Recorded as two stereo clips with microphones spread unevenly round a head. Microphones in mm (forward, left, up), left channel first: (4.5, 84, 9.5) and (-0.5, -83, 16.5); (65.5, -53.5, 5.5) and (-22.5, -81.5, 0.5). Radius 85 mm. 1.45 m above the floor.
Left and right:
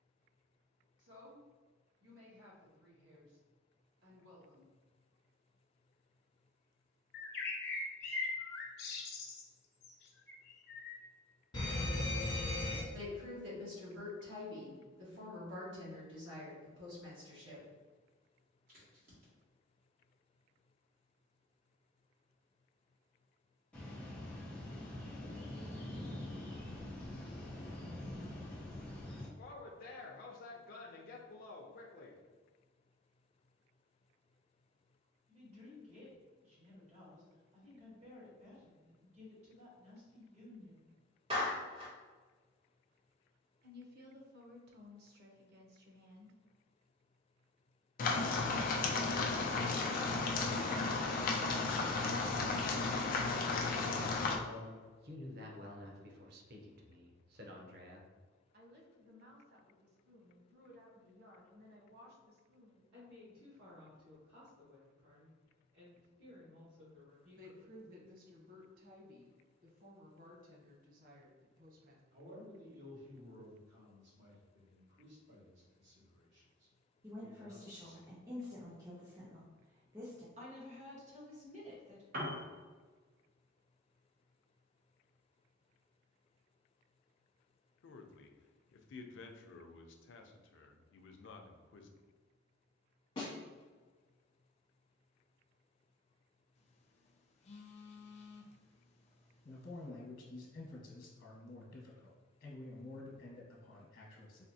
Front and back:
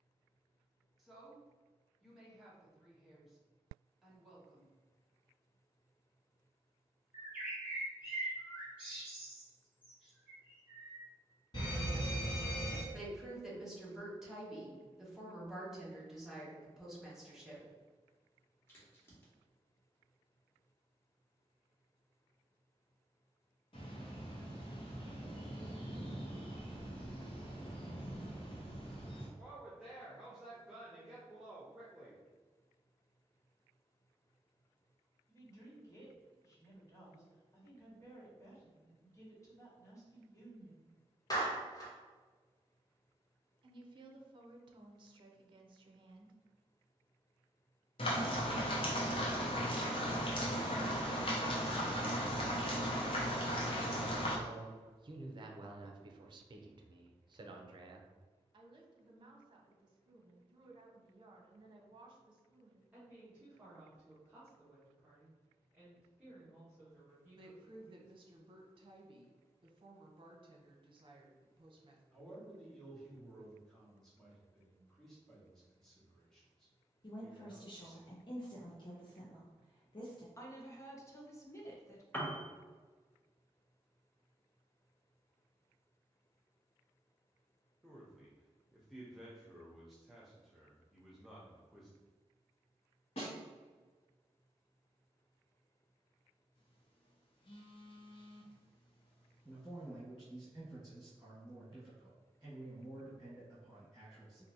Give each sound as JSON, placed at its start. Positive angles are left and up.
{"t": 1.0, "sound": "a woman speaking", "azimuth_deg": -75, "distance_m": 1.7}
{"t": 7.1, "sound": "a bird", "azimuth_deg": 120, "distance_m": 0.8}
{"t": 11.5, "sound": "a fire alarm", "azimuth_deg": 35, "distance_m": 1.6}
{"t": 12.9, "sound": "a woman speaking", "azimuth_deg": -75, "distance_m": 1.7}
{"t": 18.7, "sound": "a crack", "azimuth_deg": -50, "distance_m": 1.8}
{"t": 23.7, "sound": "a bird", "azimuth_deg": 5, "distance_m": 1.0}
{"t": 29.4, "sound": "a woman speaking", "azimuth_deg": 115, "distance_m": 0.5}
{"t": 35.3, "sound": "a woman speaking", "azimuth_deg": -40, "distance_m": 1.8}
{"t": 41.3, "sound": "a clap", "azimuth_deg": -30, "distance_m": 1.6}
{"t": 43.6, "sound": "a woman speaking", "azimuth_deg": -125, "distance_m": 0.7}
{"t": 48.0, "sound": "frying", "azimuth_deg": 50, "distance_m": 0.5}
{"t": 54.5, "sound": "a man speaking", "azimuth_deg": -125, "distance_m": 0.7}
{"t": 58.5, "sound": "a woman speaking", "azimuth_deg": -125, "distance_m": 1.1}
{"t": 62.9, "sound": "a woman speaking", "azimuth_deg": -85, "distance_m": 1.5}
{"t": 67.3, "sound": "a woman speaking", "azimuth_deg": -130, "distance_m": 1.0}
{"t": 72.1, "sound": "a man speaking", "azimuth_deg": -70, "distance_m": 1.8}
{"t": 77.0, "sound": "a woman speaking", "azimuth_deg": -20, "distance_m": 0.7}
{"t": 80.4, "sound": "a woman speaking", "azimuth_deg": -40, "distance_m": 1.1}
{"t": 82.1, "sound": "a piano", "azimuth_deg": -55, "distance_m": 0.8}
{"t": 87.8, "sound": "a man speaking", "azimuth_deg": 110, "distance_m": 0.5}
{"t": 93.2, "sound": "a snare drum", "azimuth_deg": 25, "distance_m": 1.6}
{"t": 96.5, "sound": "a phone buzzing", "azimuth_deg": 45, "distance_m": 0.6}
{"t": 99.5, "sound": "a man speaking", "azimuth_deg": 105, "distance_m": 1.0}